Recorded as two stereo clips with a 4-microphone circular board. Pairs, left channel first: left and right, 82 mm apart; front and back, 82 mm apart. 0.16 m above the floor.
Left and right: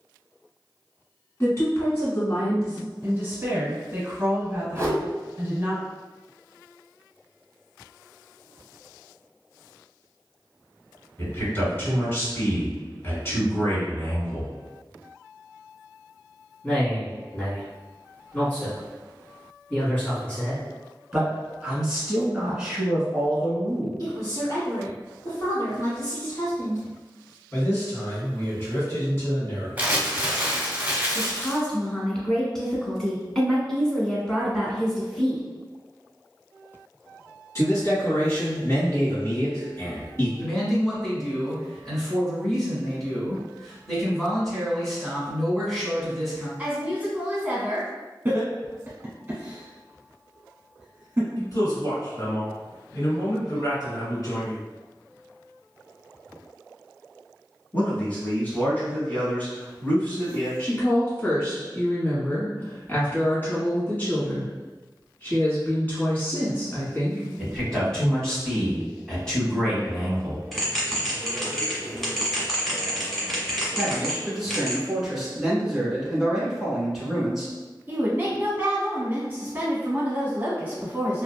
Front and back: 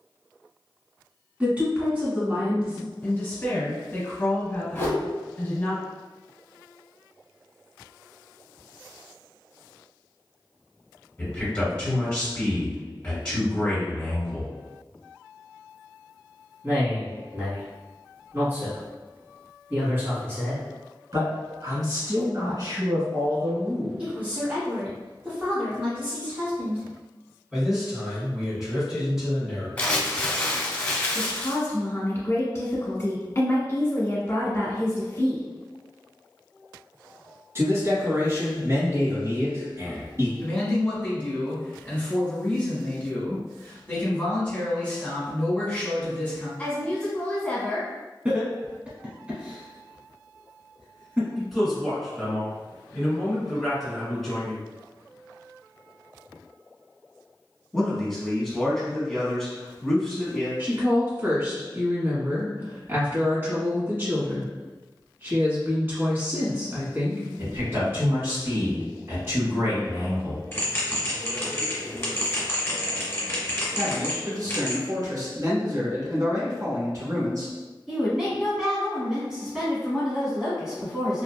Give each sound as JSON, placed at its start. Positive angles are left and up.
{"t": 1.4, "sound": "a woman speaking", "azimuth_deg": 115, "distance_m": 1.4}
{"t": 3.0, "sound": "a woman speaking", "azimuth_deg": -50, "distance_m": 1.2}
{"t": 4.8, "sound": "a whoosh", "azimuth_deg": -50, "distance_m": 1.1}
{"t": 11.2, "sound": "a man speaking", "azimuth_deg": 65, "distance_m": 1.8}
{"t": 16.6, "sound": "a man speaking", "azimuth_deg": 140, "distance_m": 1.6}
{"t": 21.1, "sound": "a man speaking", "azimuth_deg": -170, "distance_m": 1.7}
{"t": 24.0, "sound": "a woman speaking", "azimuth_deg": 115, "distance_m": 1.5}
{"t": 27.5, "sound": "a man speaking", "azimuth_deg": 95, "distance_m": 1.8}
{"t": 29.8, "sound": "crumpling", "azimuth_deg": -50, "distance_m": 1.0}
{"t": 31.1, "sound": "a woman speaking", "azimuth_deg": 10, "distance_m": 1.2}
{"t": 37.5, "sound": "a man speaking", "azimuth_deg": 125, "distance_m": 1.9}
{"t": 40.4, "sound": "a man speaking", "azimuth_deg": 15, "distance_m": 1.2}
{"t": 46.6, "sound": "a woman speaking", "azimuth_deg": -50, "distance_m": 1.6}
{"t": 48.2, "sound": "laughter", "azimuth_deg": -120, "distance_m": 1.1}
{"t": 51.4, "sound": "a man speaking", "azimuth_deg": 85, "distance_m": 1.6}
{"t": 57.7, "sound": "a man speaking", "azimuth_deg": 75, "distance_m": 1.1}
{"t": 60.6, "sound": "a woman speaking", "azimuth_deg": 135, "distance_m": 1.3}
{"t": 67.4, "sound": "a man speaking", "azimuth_deg": 160, "distance_m": 1.7}
{"t": 70.5, "sound": "a bell", "azimuth_deg": 5, "distance_m": 1.3}
{"t": 73.7, "sound": "a man speaking", "azimuth_deg": -175, "distance_m": 1.5}
{"t": 77.9, "sound": "a woman speaking", "azimuth_deg": -110, "distance_m": 1.4}